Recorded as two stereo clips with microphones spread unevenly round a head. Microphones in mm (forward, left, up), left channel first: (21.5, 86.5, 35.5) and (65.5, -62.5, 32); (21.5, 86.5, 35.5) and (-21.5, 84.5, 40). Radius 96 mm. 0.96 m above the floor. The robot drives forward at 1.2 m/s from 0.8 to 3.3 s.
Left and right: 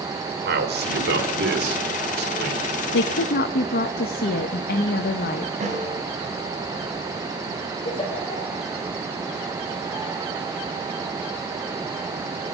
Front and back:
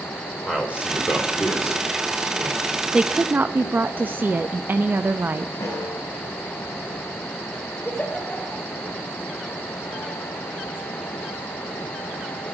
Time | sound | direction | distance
0.5 | a man speaking | 65° right | 3 m
2.9 | a woman speaking | 100° left | 0.5 m
5.6 | a snare drum | 30° right | 3.5 m
7.8 | a giggle | 55° left | 3.5 m